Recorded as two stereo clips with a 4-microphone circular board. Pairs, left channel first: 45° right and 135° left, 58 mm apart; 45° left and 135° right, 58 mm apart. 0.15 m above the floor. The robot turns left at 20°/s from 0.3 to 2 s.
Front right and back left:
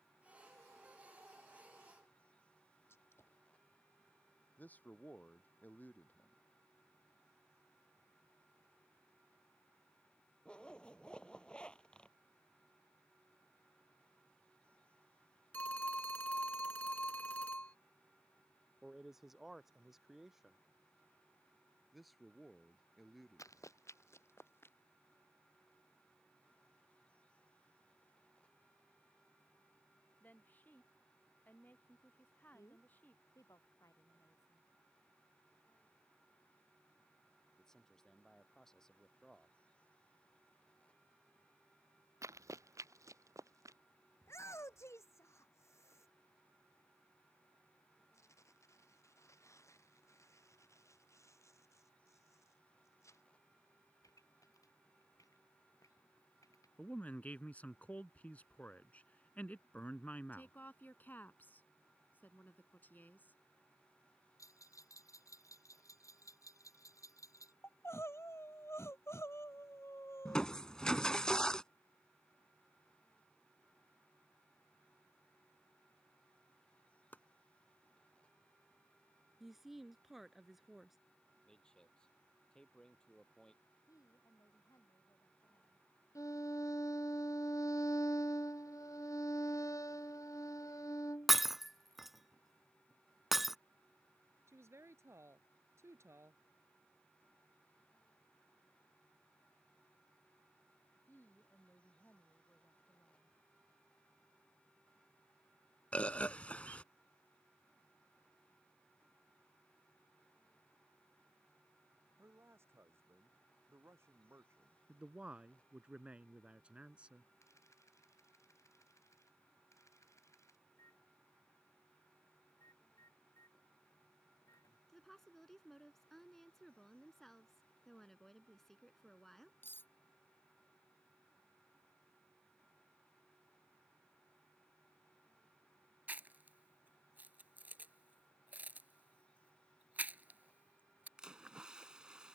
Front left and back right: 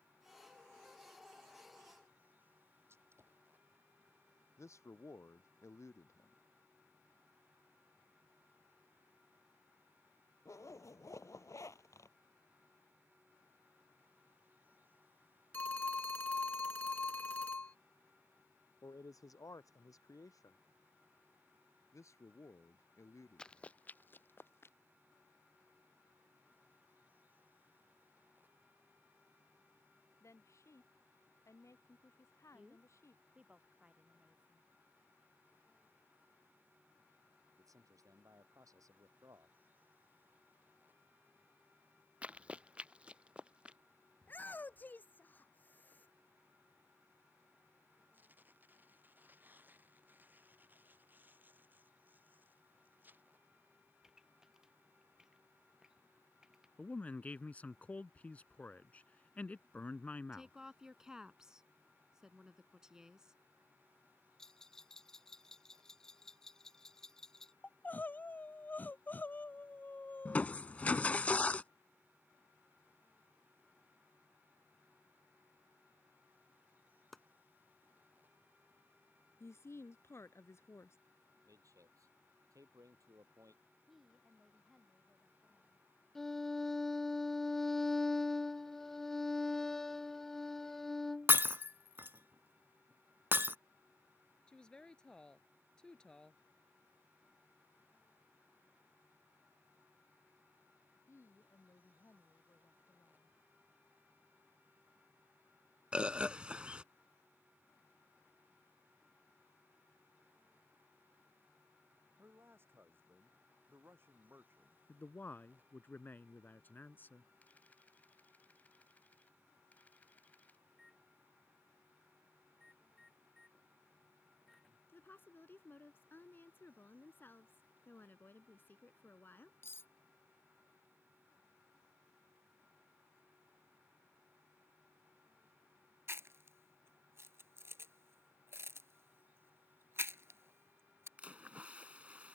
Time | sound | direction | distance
2.9 | a gunshot | 90° right | ?
4.6 | a man speaking | 15° left | ?
10.4 | a zipper | 25° left | ?
15.5 | a phone ringing | straight ahead | ?
18.8 | a man speaking | 50° left | ?
21.9 | a man speaking | 45° left | ?
23.4 | running footsteps | 30° right | ?
30.2 | a woman speaking | 15° left | ?
32.5 | a woman speaking | 60° right | ?
37.6 | a man speaking | 125° right | ?
42.2 | running footsteps | 160° left | ?
44.2 | a shout | 10° right | ?
48.1 | tearing paper | 75° right | ?
54.0 | a pop | 55° right | ?
56.8 | a man speaking | straight ahead | ?
60.3 | a woman speaking | 65° right | ?
64.4 | a bell | 35° right | ?
67.6 | crying | 10° right | ?
70.2 | crushing | 15° left | ?
77.1 | chopping | 40° right | ?
79.4 | a woman speaking | 50° left | ?
81.5 | a man speaking | 120° right | ?
83.9 | a woman speaking | 50° right | ?
86.2 | a violin | 35° right | ?
91.3 | breaking glass | 140° right | ?
94.5 | a woman speaking | 120° left | ?
101.1 | a woman speaking | 10° left | ?
105.9 | a bird | 85° right | ?
112.2 | a man speaking | 175° left | ?
114.9 | a man speaking | 75° left | ?
117.4 | a camera shutter | 15° right | ?
120.7 | a microwave | 45° right | ?
124.9 | a woman speaking | 35° left | ?
129.6 | cutlery clinking | straight ahead | ?
136.1 | chewing | 170° right | ?
141.2 | a splash | 170° right | ?